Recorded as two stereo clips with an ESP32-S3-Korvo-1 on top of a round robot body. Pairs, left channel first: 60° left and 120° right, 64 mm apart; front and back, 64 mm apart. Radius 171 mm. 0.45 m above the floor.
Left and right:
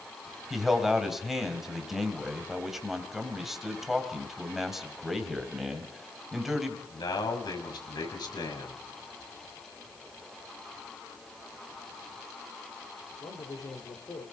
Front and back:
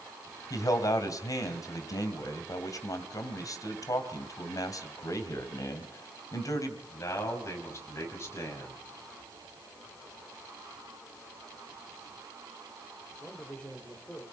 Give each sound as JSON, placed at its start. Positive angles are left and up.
{"t": 0.5, "sound": "a man speaking", "azimuth_deg": -35, "distance_m": 3.0}
{"t": 6.9, "sound": "a man speaking", "azimuth_deg": 50, "distance_m": 5.5}
{"t": 13.2, "sound": "a man speaking", "azimuth_deg": 70, "distance_m": 3.0}